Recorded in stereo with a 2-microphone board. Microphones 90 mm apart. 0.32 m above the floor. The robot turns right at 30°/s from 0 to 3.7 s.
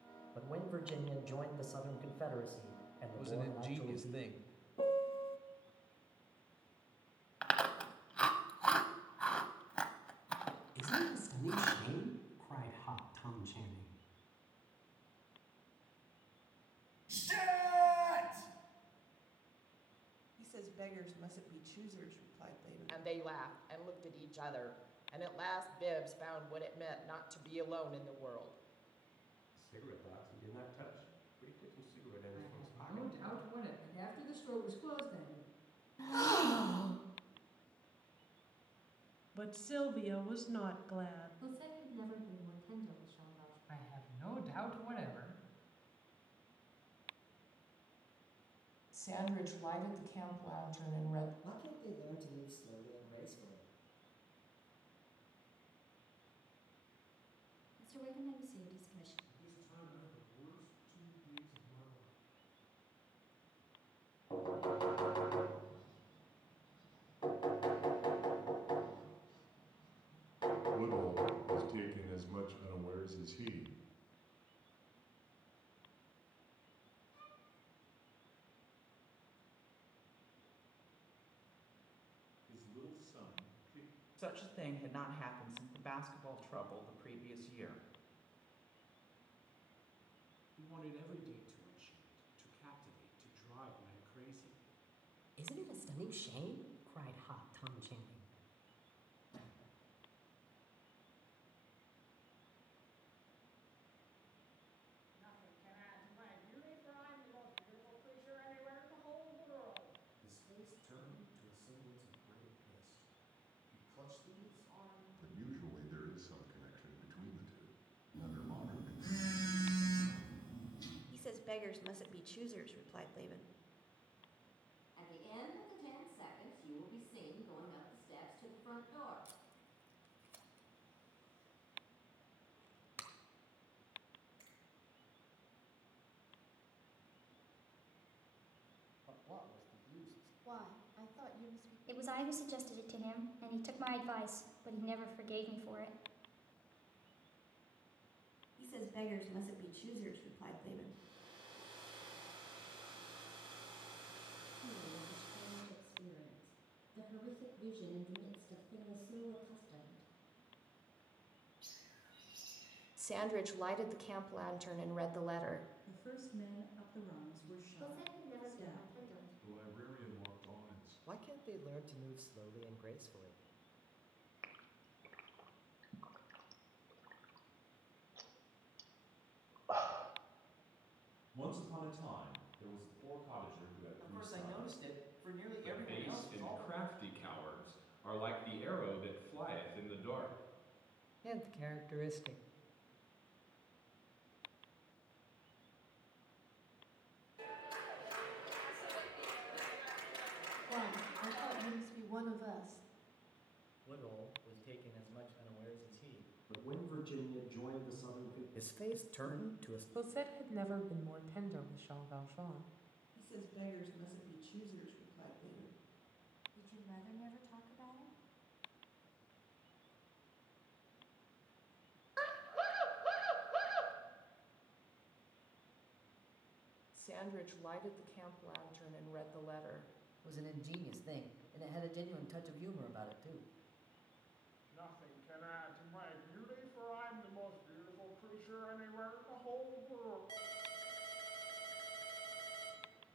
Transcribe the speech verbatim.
But when Virginia joined the Southern Confederacy, and the it was an ingenious actually... thing. Isn't it a stunning shame? Cried hot Tom Channing. Shit! He says beggars mustn't be choosers, replied Laban. And they laughed and looked at each other, and at last Bibbs found what it meant not to be alone in the world. Cigarette box he did not touch. But he took some cigarette ends from his pocket. I out to win it, and after the store was closed then. But Sylvia was not glad. Who said you'd never been more tender with Charlotte? I have no doubt whatever. Sandridge lighted the camp lantern and read, Why can't they learn to live slowly and gracefully? Mister Wickham had received his commission. This time I have the worst two days of my life. Woodhull was taken as much unawares as he. His little son. Such a thing had not happened since the basketball trouble the previous year. He wanted every day to enchant, to captivate, to drive men crazy. Isn't it a stunning shame? Cried hot Tom Channing. Nothing can add to my beauty, for I'm the most beautiful creature anywhere in the whole world. His face turned to a semblance of gray mist. He clutched the youth's arm. But usually there is some connection between the two. Under modern He says beggars mustn't be choosers, replied Laban. At the end of the ten seconds, you will be seen going up the steps to the front door. But what was the use? Why? I thought you was... It was I who suggested it to him, and he took my advice, but he never forgave me for it. He says beggars mustn't be choosers, replied Laban. Here was a strange experience, the horrific vision in the midst of things so accustomed. Sandridge lighted the camp lantern and read the letter. The first men up the rungs were shot. The librarian walked on. Why can't they learn to move slowly and gracefully? Once upon a time, there was a poor cottager who had three sons. Of course, I noticed it. For nearly everyone else, and crafty cowards are like the arrow that flieth in the dark. Tenth characteristic. Why? I thought you must be one of us. Woodhull was taken as much unawares as he. But when Virginia joined the Southern Confederacy, his face turned to a... Cosette had never been more tender with Jean Valjean. He says beggars mustn't be choosers, replied Laban. Would you rather never talk about it? Sandridge lighted the camp lantern and read the letter. It was an ingenious thing, and it had a genuine touch of humor about it, too. Nothing can add to my beauty, for I'm the most beautiful creature anywhere in the whole world.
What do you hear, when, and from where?
0.3 s a man speaking: 35° right, 1.8 m; by 4.2 s 65° left, 1.8 m
3.2 s a man speaking: 5° left (ahead or behind), 1.0 m; by 4.7 s 5° right (ahead or behind), 1.0 m
4.8 s a piano: 75° left (ahead or behind), 0.6 m
7.4 s chewing: 10° left (ahead or behind), 0.7 m
10.8 s a woman speaking: 30° left (ahead or behind), 1.8 m
17.1 s a shout: 30° right (ahead or behind), 2.5 m
20.4 s a woman speaking: 40° right (ahead or behind), 1.2 m
22.9 s a woman speaking: 5° left (ahead or behind), 0.9 m
29.6 s a man speaking: 45° left (ahead or behind), 3 m
32.4 s a man speaking: 70° right (ahead or behind), 4.5 m
33.8 s a woman speaking: 55° left (ahead or behind), 3 m
36.0 s a gasp: 40° left (ahead or behind), 0.8 m
39.4 s a woman speaking: 10° left (ahead or behind), 1.3 m
41.4 s a woman speaking: 65° right (ahead or behind), 3 m
43.7 s a man speaking: 15° left (ahead or behind), 2 m
48.9 s a woman speaking: 35° left (ahead or behind), 2 m
51.4 s a man speaking: 70° left (ahead or behind), 4 m
57.8 s a woman speaking: centre (ahead or behind), 3 m
59.3 s a man speaking: 50° left (ahead or behind), 4 m
64.3 s knocking: 60° left (ahead or behind), 2.0 m
70.7 s a man speaking: 55° right (ahead or behind), 2 m
77.1 s a violin: 90° left, 4.5 m
82.5 s a man speaking: 40° right (ahead or behind), 3.5 m
84.2 s a woman speaking: 10° left (ahead or behind), 1.3 m
90.6 s a man speaking: 10° right (ahead or behind), 2.5 m
95.4 s a woman speaking: 25° right (ahead or behind), 1.2 m
99.3 s a thud: 50° left (ahead or behind), 5 m
105.2 s a woman speaking: 10° right (ahead or behind), 2.5 m
110.2 s a man speaking: 35° right (ahead or behind), 2.5 m
115.2 s a man speaking: 50° right (ahead or behind), 2 m
118.1 s a phone buzzing: 45° left (ahead or behind), 5.5 m
121.1 s a woman speaking: 10° left (ahead or behind), 0.9 m
125.0 s a woman speaking: 60° left (ahead or behind), 3 m
129.2 s tape being pulled: 25° right (ahead or behind), 1.1 m
134.4 s a finger snap: 75° right (ahead or behind), 5.5 m
139.1 s a man speaking: 40° right (ahead or behind), 1.6 m
140.4 s a woman speaking: 40° right (ahead or behind), 1.3 m
141.9 s a woman speaking: 30° right (ahead or behind), 1.2 m
148.6 s a woman speaking: 20° left (ahead or behind), 2.5 m
150.9 s a hair dryer: 65° right (ahead or behind), 5.5 m
154.6 s a woman speaking: 60° right (ahead or behind), 6 m
161.6 s a bird: 60° right (ahead or behind), 4 m
163.0 s a woman speaking: 5° right (ahead or behind), 0.9 m
165.9 s a woman speaking: 35° left (ahead or behind), 3.5 m
167.8 s a woman speaking: 30° right (ahead or behind), 4 m
169.4 s a man speaking: 25° right (ahead or behind), 2.5 m
171.1 s a man speaking: 15° right (ahead or behind), 0.9 m
174.4 s a gasp: 30° right (ahead or behind), 0.8 m
181.3 s a man speaking: 55° right (ahead or behind), 5 m
184.0 s a man speaking: 55° right (ahead or behind), 2.5 m
185.6 s a man speaking: 20° left (ahead or behind), 3.5 m
191.2 s a man speaking: centre (ahead or behind), 1.0 m
197.4 s a clap: 65° right (ahead or behind), 5.5 m
200.7 s a woman speaking: 30° right (ahead or behind), 1.7 m
203.8 s a man speaking: 20° left (ahead or behind), 1.2 m
206.5 s a man speaking: 65° left (ahead or behind), 4 m
208.6 s a man speaking: 20° left (ahead or behind), 0.9 m
209.9 s a woman speaking: 25° right (ahead or behind), 1.2 m
213.2 s a woman speaking: 75° left (ahead or behind), 3.5 m
216.6 s a woman speaking: 25° left (ahead or behind), 2 m
222.2 s a scream: 5° right (ahead or behind), 1.7 m
226.9 s a woman speaking: 20° left (ahead or behind), 0.9 m
230.2 s a man speaking: 40° right (ahead or behind), 1.2 m
234.7 s a woman speaking: 15° left (ahead or behind), 1.9 m
240.3 s a ringtone: 60° left (ahead or behind), 1.8 m